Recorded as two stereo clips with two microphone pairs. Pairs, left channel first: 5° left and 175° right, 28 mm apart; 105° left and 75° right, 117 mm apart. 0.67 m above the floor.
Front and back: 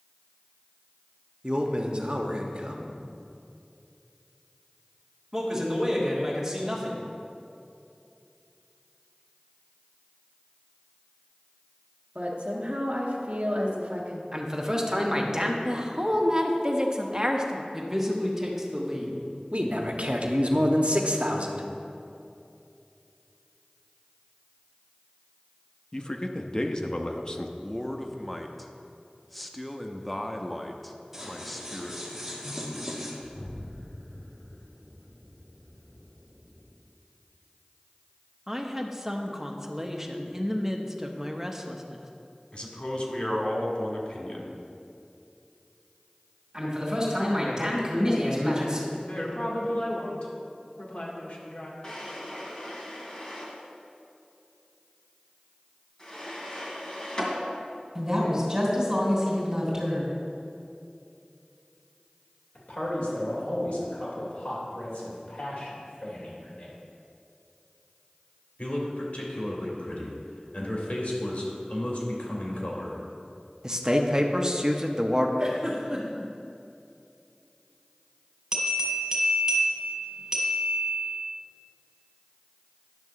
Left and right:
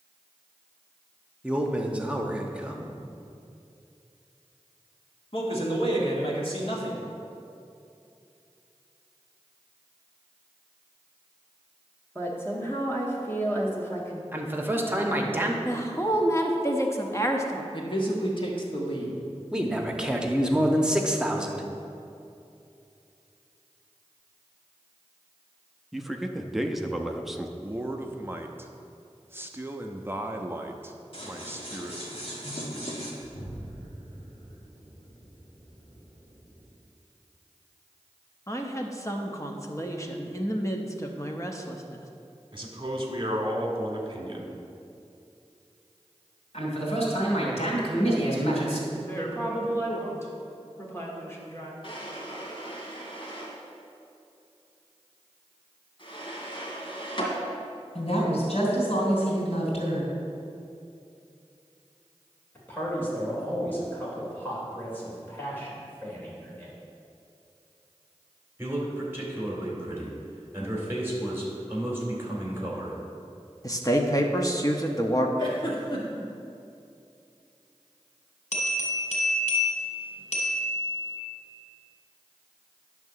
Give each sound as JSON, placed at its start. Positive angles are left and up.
{"t": 1.4, "sound": "a man speaking", "azimuth_deg": -145, "distance_m": 0.9}
{"t": 5.3, "sound": "a man speaking", "azimuth_deg": 120, "distance_m": 1.8}
{"t": 12.2, "sound": "a woman speaking", "azimuth_deg": 175, "distance_m": 1.0}
{"t": 14.3, "sound": "a man speaking", "azimuth_deg": -125, "distance_m": 0.9}
{"t": 15.7, "sound": "a woman speaking", "azimuth_deg": 155, "distance_m": 0.8}
{"t": 17.7, "sound": "a man speaking", "azimuth_deg": 115, "distance_m": 1.3}
{"t": 19.5, "sound": "a man speaking", "azimuth_deg": -155, "distance_m": 0.9}
{"t": 25.9, "sound": "a man speaking", "azimuth_deg": 10, "distance_m": 0.5}
{"t": 27.6, "sound": "a man speaking", "azimuth_deg": -75, "distance_m": 0.6}
{"t": 31.1, "sound": "scissors", "azimuth_deg": 115, "distance_m": 1.5}
{"t": 33.2, "sound": "an explosion", "azimuth_deg": 65, "distance_m": 2.5}
{"t": 38.5, "sound": "a woman speaking", "azimuth_deg": 135, "distance_m": 0.7}
{"t": 42.5, "sound": "a man speaking", "azimuth_deg": -30, "distance_m": 1.5}
{"t": 46.5, "sound": "a man speaking", "azimuth_deg": 125, "distance_m": 2.5}
{"t": 48.9, "sound": "a woman speaking", "azimuth_deg": 40, "distance_m": 1.7}
{"t": 51.8, "sound": "a drawer", "azimuth_deg": 65, "distance_m": 2.0}
{"t": 58.0, "sound": "a woman speaking", "azimuth_deg": 115, "distance_m": 3.0}
{"t": 62.5, "sound": "a man speaking", "azimuth_deg": 35, "distance_m": 3.0}
{"t": 68.6, "sound": "a man speaking", "azimuth_deg": -5, "distance_m": 2.0}
{"t": 73.6, "sound": "a man speaking", "azimuth_deg": 140, "distance_m": 0.6}
{"t": 75.4, "sound": "a giggle", "azimuth_deg": 130, "distance_m": 1.7}
{"t": 78.5, "sound": "a bell", "azimuth_deg": 120, "distance_m": 2.0}